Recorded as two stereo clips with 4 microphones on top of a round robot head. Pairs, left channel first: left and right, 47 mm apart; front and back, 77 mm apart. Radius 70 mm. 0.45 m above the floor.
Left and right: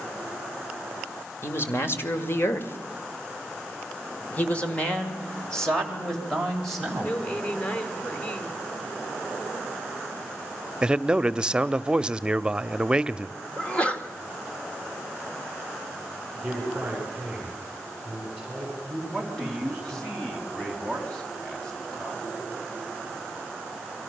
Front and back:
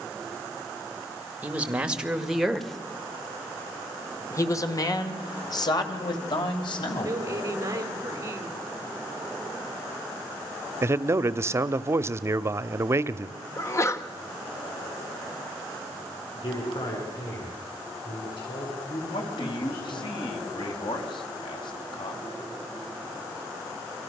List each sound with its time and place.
1.4 s a man speaking: 115° left, 2.5 m; by 7.2 s straight ahead, 4 m
7.0 s a woman speaking: 135° left, 3 m
10.8 s a man speaking: 150° right, 0.9 m
13.6 s a sneeze: 35° left, 1.9 m
16.4 s a man speaking: 5° right, 7 m
19.1 s a man speaking: 10° left, 3.5 m